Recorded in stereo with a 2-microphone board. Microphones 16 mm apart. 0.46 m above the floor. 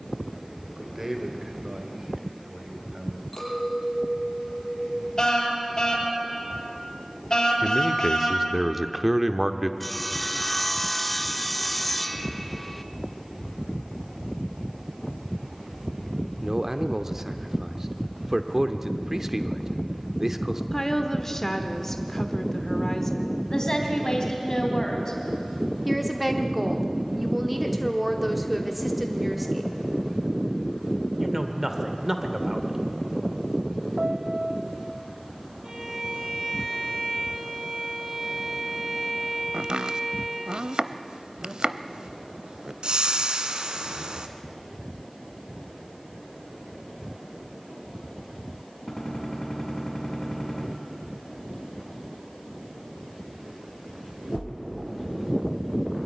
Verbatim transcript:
But David could not eat what he had done. In many cases, there is a clearly marked difference. No animals are sacrificed, for according to the priestly writing, this caused piles of shadows covered the horizon. The sentry wasted no words. Here is a bag of gold. You will need it to reward those who have assisted in your escape. You know nothing, nothing about it.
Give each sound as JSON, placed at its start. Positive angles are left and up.
{"t": 0.8, "sound": "a man speaking", "side_deg": -30, "distance_m": 1.9}
{"t": 3.3, "sound": "a clink", "side_deg": 20, "distance_m": 6.5}
{"t": 5.2, "sound": "a car horn", "side_deg": 50, "distance_m": 5.0}
{"t": 7.6, "sound": "a man speaking", "side_deg": -10, "distance_m": 0.8}
{"t": 9.8, "sound": "sawing", "side_deg": 10, "distance_m": 0.8}
{"t": 16.4, "sound": "a man speaking", "side_deg": -20, "distance_m": 0.8}
{"t": 20.7, "sound": "a woman speaking", "side_deg": 25, "distance_m": 1.0}
{"t": 23.5, "sound": "a woman speaking", "side_deg": 45, "distance_m": 3.5}
{"t": 25.9, "sound": "a woman speaking", "side_deg": 0, "distance_m": 1.0}
{"t": 31.2, "sound": "a man speaking", "side_deg": -25, "distance_m": 1.7}
{"t": 34.0, "sound": "a piano", "side_deg": -80, "distance_m": 1.4}
{"t": 35.6, "sound": "a violin", "side_deg": -65, "distance_m": 5.5}
{"t": 39.5, "sound": "chopping", "side_deg": -70, "distance_m": 0.5}
{"t": 42.8, "sound": "a whoosh", "side_deg": -80, "distance_m": 1.1}
{"t": 48.9, "sound": "a gunshot", "side_deg": 25, "distance_m": 4.0}
{"t": 54.3, "sound": "a splash", "side_deg": 15, "distance_m": 5.5}